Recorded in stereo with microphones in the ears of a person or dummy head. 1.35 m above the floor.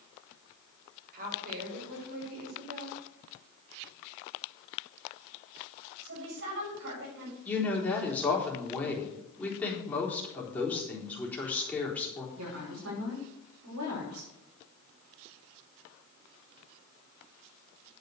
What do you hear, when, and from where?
1.1 s a woman speaking: 45° right (ahead or behind), 5 m
6.0 s a woman speaking: 65° right (ahead or behind), 7 m
7.5 s a woman speaking: 10° left (ahead or behind), 4 m
12.4 s a woman speaking: 75° right (ahead or behind), 5.5 m